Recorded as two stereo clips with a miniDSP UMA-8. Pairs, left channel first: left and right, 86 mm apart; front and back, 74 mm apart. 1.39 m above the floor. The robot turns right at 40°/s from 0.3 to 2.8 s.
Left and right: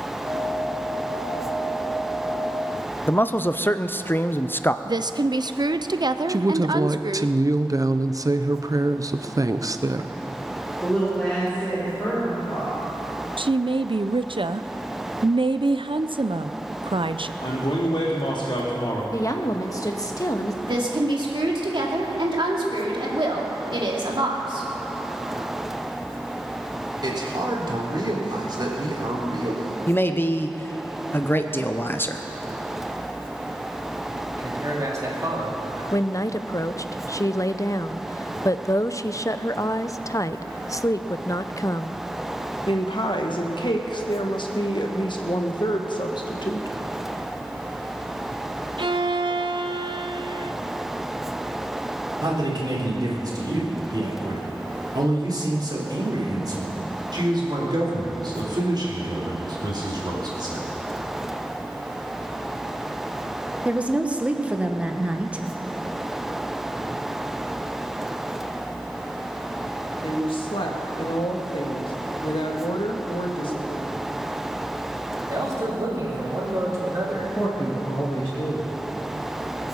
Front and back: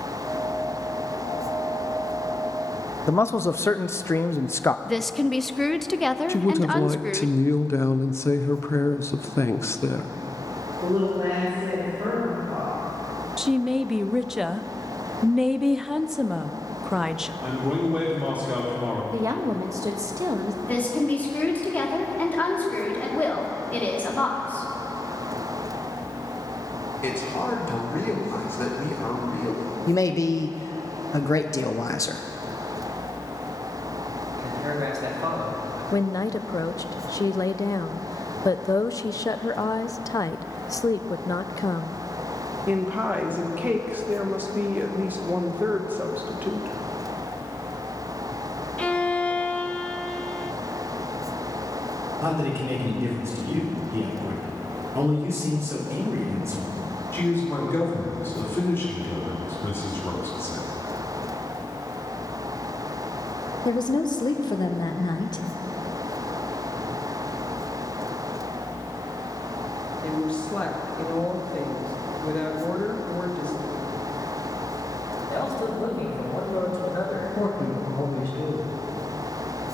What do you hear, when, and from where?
3.1 s a man speaking: 35° left, 0.6 m
4.8 s a woman speaking: 85° right, 0.6 m
6.3 s a woman speaking: 45° right, 0.7 m
10.8 s a woman speaking: 170° left, 4.5 m
13.4 s a woman speaking: 95° right, 0.5 m
17.4 s a man speaking: 115° left, 3.5 m
19.1 s a woman speaking: 140° left, 1.4 m
20.6 s a woman speaking: 65° right, 2.5 m
27.0 s a man speaking: 55° right, 3.5 m
29.9 s a man speaking: 30° left, 0.7 m
34.4 s a man speaking: 140° right, 3 m
35.9 s a woman speaking: 40° left, 0.5 m
42.7 s a woman speaking: 115° left, 1.5 m
48.8 s a violin: 70° right, 0.6 m
52.2 s a man speaking: 130° right, 3 m
57.1 s a man speaking: 55° right, 4 m
63.6 s a woman speaking: 15° right, 1.1 m
70.0 s a woman speaking: 75° left, 2 m
75.3 s a man speaking: 40° right, 4.5 m
77.4 s a man speaking: 30° left, 2.5 m